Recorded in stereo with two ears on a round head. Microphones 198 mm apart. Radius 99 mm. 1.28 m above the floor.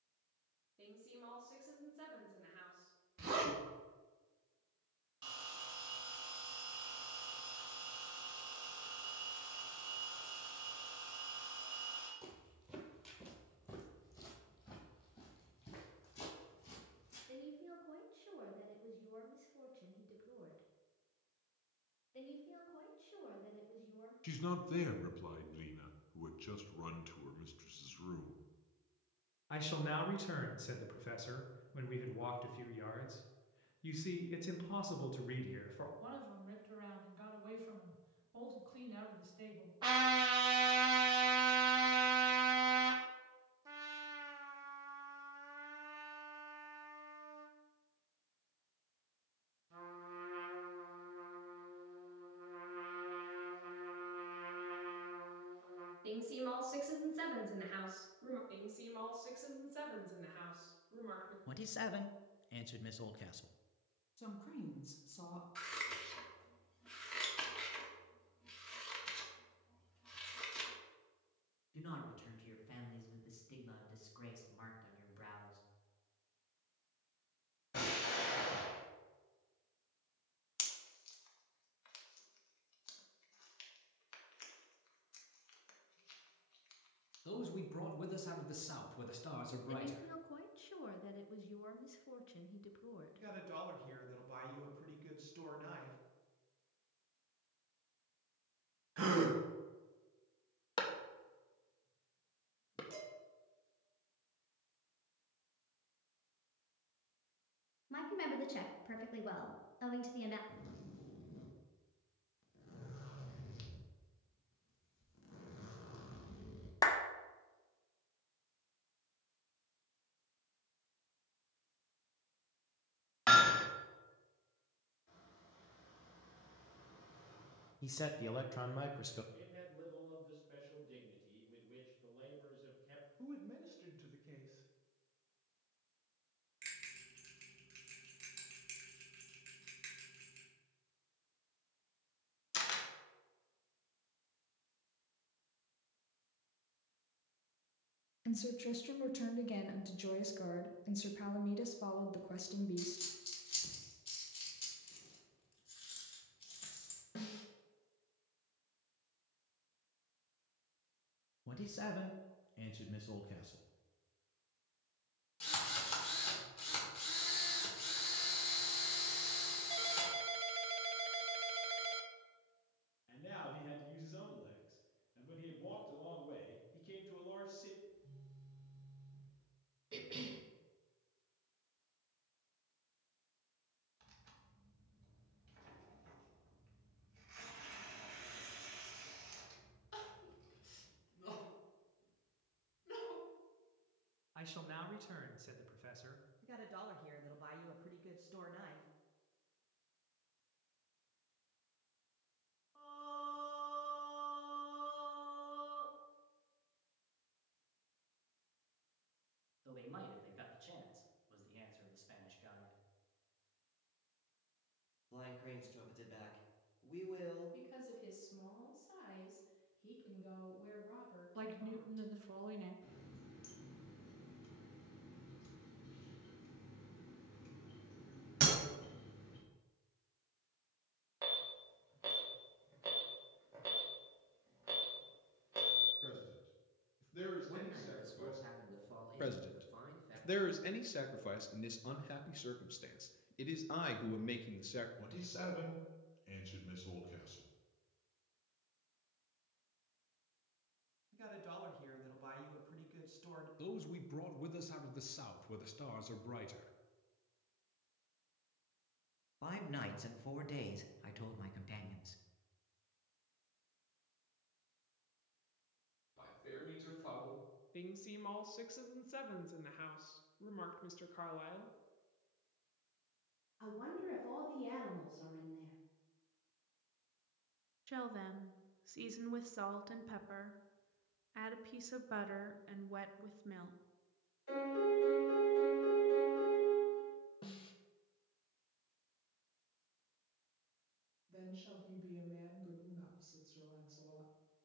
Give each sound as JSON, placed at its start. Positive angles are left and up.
{"t": 0.8, "sound": "a woman speaking", "side_deg": -30, "distance_m": 2.5}
{"t": 3.2, "sound": "a zipper", "side_deg": -45, "distance_m": 3.5}
{"t": 5.2, "sound": "a bell", "side_deg": -25, "distance_m": 1.4}
{"t": 12.2, "sound": "footsteps", "side_deg": -10, "distance_m": 1.5}
{"t": 17.3, "sound": "a woman speaking", "side_deg": -45, "distance_m": 1.0}
{"t": 22.1, "sound": "a woman speaking", "side_deg": 30, "distance_m": 1.8}
{"t": 24.2, "sound": "a man speaking", "side_deg": 85, "distance_m": 0.7}
{"t": 29.5, "sound": "a man speaking", "side_deg": 55, "distance_m": 1.1}
{"t": 36.0, "sound": "a woman speaking", "side_deg": -85, "distance_m": 2.5}
{"t": 39.8, "sound": "a trumpet", "side_deg": -20, "distance_m": 2.0}
{"t": 43.6, "sound": "a trumpet", "side_deg": -15, "distance_m": 0.6}
{"t": 49.7, "sound": "a trumpet", "side_deg": -65, "distance_m": 2.5}
{"t": 56.0, "sound": "a woman speaking", "side_deg": -85, "distance_m": 3.0}
{"t": 58.5, "sound": "a woman speaking", "side_deg": -45, "distance_m": 3.0}
{"t": 61.5, "sound": "a man speaking", "side_deg": 55, "distance_m": 0.5}
{"t": 64.2, "sound": "a woman speaking", "side_deg": 25, "distance_m": 1.2}
{"t": 65.5, "sound": "scissors", "side_deg": 5, "distance_m": 1.1}
{"t": 71.7, "sound": "a man speaking", "side_deg": 70, "distance_m": 1.9}
{"t": 77.7, "sound": "an explosion", "side_deg": 45, "distance_m": 2.0}
{"t": 80.6, "sound": "a pop", "side_deg": 75, "distance_m": 1.2}
{"t": 87.2, "sound": "a man speaking", "side_deg": 60, "distance_m": 1.0}
{"t": 89.7, "sound": "a woman speaking", "side_deg": 55, "distance_m": 0.6}
{"t": 93.1, "sound": "a man speaking", "side_deg": -45, "distance_m": 1.6}
{"t": 99.0, "sound": "a gasp", "side_deg": -70, "distance_m": 1.3}
{"t": 100.8, "sound": "a clap", "side_deg": 20, "distance_m": 0.9}
{"t": 102.9, "sound": "dishes clattering", "side_deg": -80, "distance_m": 3.0}
{"t": 107.9, "sound": "a woman speaking", "side_deg": 40, "distance_m": 1.1}
{"t": 110.5, "sound": "a zipper", "side_deg": 60, "distance_m": 1.0}
{"t": 116.8, "sound": "a clap", "side_deg": 15, "distance_m": 0.8}
{"t": 123.3, "sound": "hammering", "side_deg": 5, "distance_m": 1.9}
{"t": 125.1, "sound": "a squeak", "side_deg": 55, "distance_m": 2.0}
{"t": 127.8, "sound": "a man speaking", "side_deg": 15, "distance_m": 0.6}
{"t": 129.3, "sound": "a man speaking", "side_deg": -45, "distance_m": 2.5}
{"t": 133.2, "sound": "a woman speaking", "side_deg": -15, "distance_m": 1.7}
{"t": 136.6, "sound": "a bell", "side_deg": -50, "distance_m": 2.0}
{"t": 142.5, "sound": "a camera shutter", "side_deg": 50, "distance_m": 1.0}
{"t": 148.2, "sound": "a woman speaking", "side_deg": 45, "distance_m": 0.8}
{"t": 152.8, "sound": "a dropped coin", "side_deg": 25, "distance_m": 1.2}
{"t": 157.2, "sound": "a snare drum", "side_deg": 45, "distance_m": 1.0}
{"t": 161.5, "sound": "a man speaking", "side_deg": 50, "distance_m": 0.5}
{"t": 165.4, "sound": "a drill", "side_deg": 25, "distance_m": 1.6}
{"t": 169.7, "sound": "a ringtone", "side_deg": -25, "distance_m": 0.6}
{"t": 173.1, "sound": "a man speaking", "side_deg": 45, "distance_m": 1.5}
{"t": 177.8, "sound": "a phone buzzing", "side_deg": -35, "distance_m": 3.0}
{"t": 179.9, "sound": "a cough", "side_deg": -25, "distance_m": 1.1}
{"t": 184.0, "sound": "tearing paper", "side_deg": -50, "distance_m": 2.5}
{"t": 189.9, "sound": "crying", "side_deg": 60, "distance_m": 1.8}
{"t": 194.3, "sound": "a man speaking", "side_deg": -75, "distance_m": 1.0}
{"t": 196.4, "sound": "a man speaking", "side_deg": -50, "distance_m": 0.7}
{"t": 202.8, "sound": "singing", "side_deg": 5, "distance_m": 1.3}
{"t": 209.7, "sound": "a man speaking", "side_deg": -60, "distance_m": 1.9}
{"t": 215.1, "sound": "a man speaking", "side_deg": 30, "distance_m": 1.6}
{"t": 217.5, "sound": "a woman speaking", "side_deg": 35, "distance_m": 2.5}
{"t": 221.3, "sound": "a woman speaking", "side_deg": -70, "distance_m": 1.3}
{"t": 222.8, "sound": "a running tap", "side_deg": 85, "distance_m": 2.0}
{"t": 228.4, "sound": "breaking glass", "side_deg": -60, "distance_m": 2.0}
{"t": 231.2, "sound": "an alarm", "side_deg": -15, "distance_m": 1.3}
{"t": 236.0, "sound": "a man speaking", "side_deg": 40, "distance_m": 3.5}
{"t": 237.4, "sound": "a man speaking", "side_deg": -55, "distance_m": 1.8}
{"t": 239.2, "sound": "a man speaking", "side_deg": 40, "distance_m": 0.6}
{"t": 245.0, "sound": "a man speaking", "side_deg": 30, "distance_m": 1.5}
{"t": 251.1, "sound": "a man speaking", "side_deg": -70, "distance_m": 1.5}
{"t": 253.6, "sound": "a man speaking", "side_deg": 40, "distance_m": 0.6}
{"t": 259.4, "sound": "a man speaking", "side_deg": 45, "distance_m": 0.7}
{"t": 266.2, "sound": "a man speaking", "side_deg": 50, "distance_m": 3.0}
{"t": 267.7, "sound": "a woman speaking", "side_deg": 35, "distance_m": 0.6}
{"t": 273.6, "sound": "a woman speaking", "side_deg": 60, "distance_m": 2.5}
{"t": 277.9, "sound": "a woman speaking", "side_deg": -55, "distance_m": 0.6}
{"t": 284.5, "sound": "a piano", "side_deg": 70, "distance_m": 3.5}
{"t": 287.4, "sound": "a snare drum", "side_deg": 25, "distance_m": 0.5}
{"t": 291.3, "sound": "a woman speaking", "side_deg": -25, "distance_m": 2.5}